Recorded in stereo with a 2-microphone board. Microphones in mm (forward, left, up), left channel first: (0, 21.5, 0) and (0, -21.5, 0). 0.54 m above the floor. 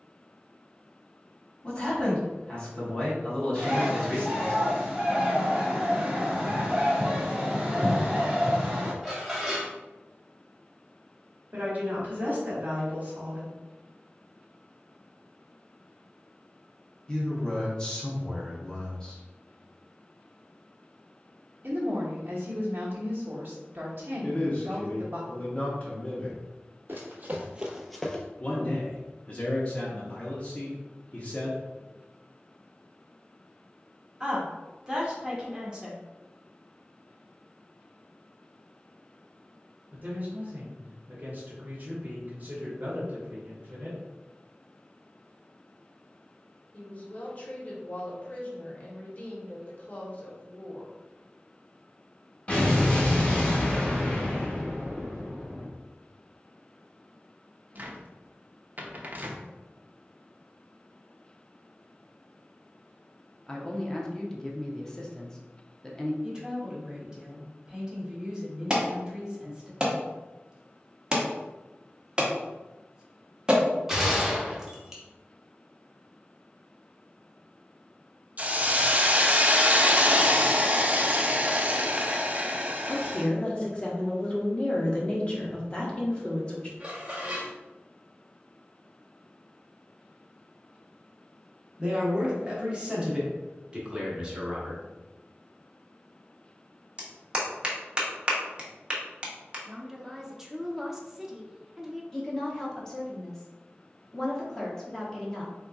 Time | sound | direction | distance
1.6 | a man speaking | 30° left (ahead or behind) | 1.5 m
3.5 | a bird | 15° right (ahead or behind) | 1.5 m
9.0 | dishes clattering | 5° left (ahead or behind) | 1.8 m
11.5 | a woman speaking | 40° right (ahead or behind) | 1.4 m
17.1 | a man speaking | 20° left (ahead or behind) | 1.0 m
21.6 | a woman speaking | 45° right (ahead or behind) | 1.0 m
24.2 | a man speaking | 30° left (ahead or behind) | 0.8 m
26.9 | running footsteps | 55° right (ahead or behind) | 1.1 m
28.4 | a man speaking | 30° left (ahead or behind) | 0.7 m
34.2 | a woman speaking | 15° right (ahead or behind) | 1.8 m
39.9 | a man speaking | 30° right (ahead or behind) | 1.3 m
46.7 | a woman speaking | 35° left (ahead or behind) | 1.1 m
52.5 | an explosion | 30° left (ahead or behind) | 0.9 m
57.8 | a cupboard door | 40° right (ahead or behind) | 0.6 m
63.5 | a man speaking | 15° left (ahead or behind) | 0.6 m
66.2 | a woman speaking | 15° right (ahead or behind) | 1.6 m
68.7 | an alarm | 20° right (ahead or behind) | 0.9 m
73.9 | a gunshot | 10° right (ahead or behind) | 0.9 m
78.4 | a hiss | 35° right (ahead or behind) | 0.5 m
82.9 | a woman speaking | 25° left (ahead or behind) | 1.0 m
86.8 | dishes clattering | 25° right (ahead or behind) | 1.1 m
91.8 | a man speaking | 20° right (ahead or behind) | 1.2 m
97.0 | a clap | 25° right (ahead or behind) | 0.9 m
99.7 | a woman speaking | 10° right (ahead or behind) | 0.6 m
102.1 | a woman speaking | 10° left (ahead or behind) | 0.9 m